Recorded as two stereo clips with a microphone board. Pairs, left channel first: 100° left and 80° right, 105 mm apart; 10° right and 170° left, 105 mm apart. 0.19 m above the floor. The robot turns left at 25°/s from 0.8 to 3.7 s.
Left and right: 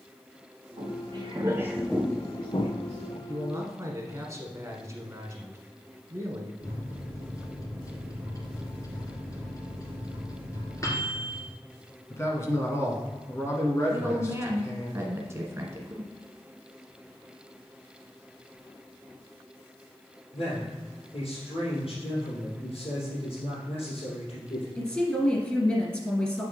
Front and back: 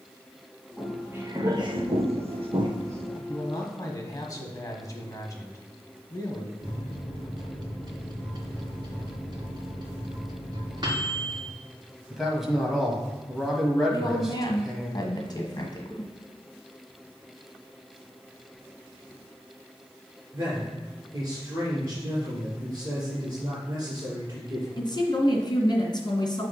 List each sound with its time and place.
0.8 s footsteps: 105° right, 1.7 m; by 3.2 s 95° left, 1.2 m
3.3 s a man speaking: 30° right, 1.3 m; by 6.5 s 40° right, 1.3 m
6.6 s a microwave: 145° left, 1.9 m
12.1 s a man speaking: 85° left, 1.6 m
13.9 s a woman speaking: 30° right, 1.4 m
20.3 s a man speaking: 100° left, 3 m
24.8 s a woman speaking: 30° left, 1.9 m